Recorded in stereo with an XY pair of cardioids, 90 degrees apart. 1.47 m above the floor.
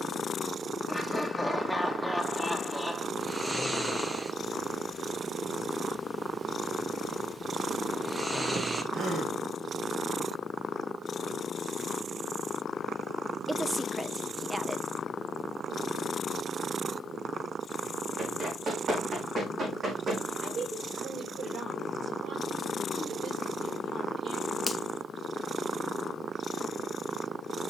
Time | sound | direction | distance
0.9 | laughter | straight ahead | 3 m
3.2 | snoring | 20° right | 1.5 m
8.9 | a gasp | 70° right | 3 m
13.5 | a woman speaking | 15° right | 0.9 m
18.2 | running footsteps | 55° right | 4.5 m
20.4 | a woman speaking | 65° right | 5.5 m
24.7 | a finger snap | 10° left | 1.1 m